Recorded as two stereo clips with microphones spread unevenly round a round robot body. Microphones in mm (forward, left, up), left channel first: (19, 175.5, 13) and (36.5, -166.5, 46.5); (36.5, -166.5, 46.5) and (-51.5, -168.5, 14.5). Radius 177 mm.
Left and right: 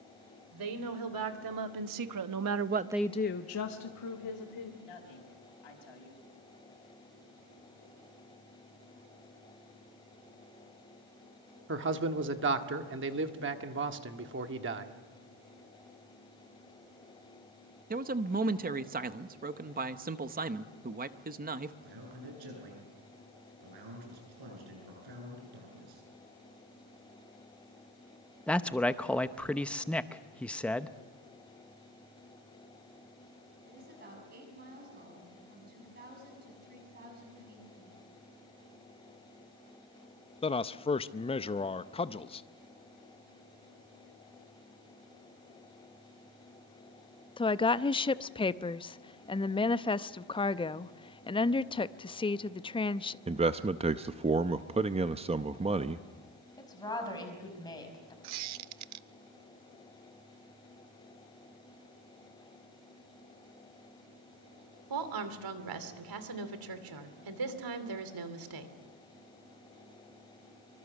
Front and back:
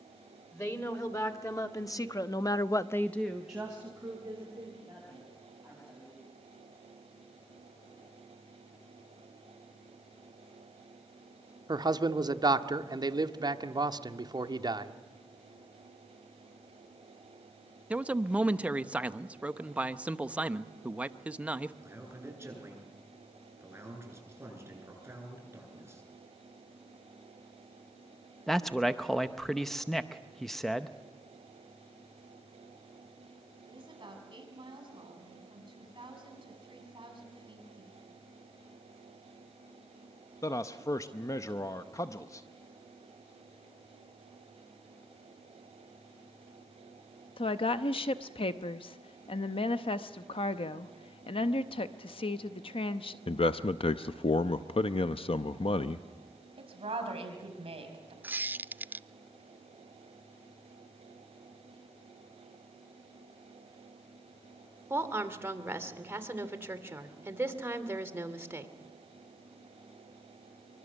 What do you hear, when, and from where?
0.5 s a woman speaking: 60° right, 4 m; by 4.7 s 120° left, 3 m
4.8 s a woman speaking: 95° left, 5 m
11.7 s a man speaking: 145° right, 1.6 m
17.9 s a man speaking: 145° right, 0.9 m
21.8 s a man speaking: 115° right, 9.5 m
28.5 s a man speaking: 155° left, 0.7 m
33.6 s a woman speaking: 150° right, 7.5 m
40.4 s a man speaking: 60° left, 0.6 m
47.4 s a woman speaking: 25° left, 0.6 m
53.3 s a man speaking: 15° right, 0.6 m
56.6 s a woman speaking: 175° left, 4.5 m
58.2 s a squeak: 95° right, 0.5 m
64.9 s a woman speaking: 120° right, 3 m